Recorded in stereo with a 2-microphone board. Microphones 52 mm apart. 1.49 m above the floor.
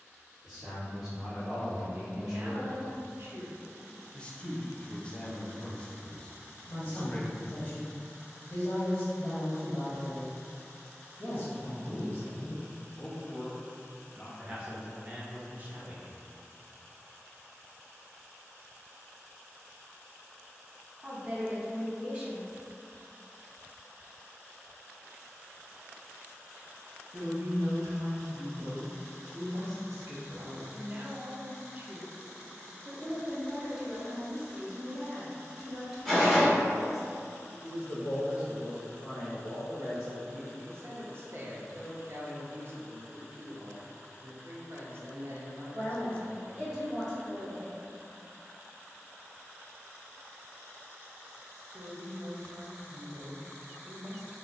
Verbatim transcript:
The sound was not at all like the English word. Yeah, true. It's key to examine the corpus clues. On summary, protection. Designers balance reliability. Yes, but my needs change. Or work, not the hassle of manual tapping. How better than communication? Or we know how to do both. We mustn't skip grammar from now on. True. It would have been better to recognize using the man. He left a trail of evidence. He was the boldest and most defiant of all the Reds in the field. He said it was fair, throwing down indecently to the food hall and the three friends that he met in front Well of his met. house. I didn't want to go away. Or we know how to do both. We mustn't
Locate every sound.
0.4 s a man speaking: 10° right (ahead or behind), 1.6 m
2.2 s a woman speaking: 50° right (ahead or behind), 0.7 m
4.1 s a man speaking: 20° left (ahead or behind), 0.6 m
6.7 s a man speaking: 30° left (ahead or behind), 1.1 m
13.0 s a man speaking: 20° left (ahead or behind), 0.6 m
14.4 s a man speaking: 30° right (ahead or behind), 0.8 m
21.0 s a woman speaking: 25° right (ahead or behind), 0.9 m
27.1 s a woman speaking: 70° right (ahead or behind), 0.9 m
30.7 s a woman speaking: 35° right (ahead or behind), 0.6 m
32.9 s a woman speaking: 5° right (ahead or behind), 1.1 m
36.0 s a gunshot: 5° left (ahead or behind), 1.2 m
37.6 s a man speaking: 70° left (ahead or behind), 0.5 m
40.6 s a man speaking: 45° right (ahead or behind), 0.7 m
45.7 s a woman speaking: 10° right (ahead or behind), 1.8 m
51.7 s a woman speaking: 70° right (ahead or behind), 0.6 m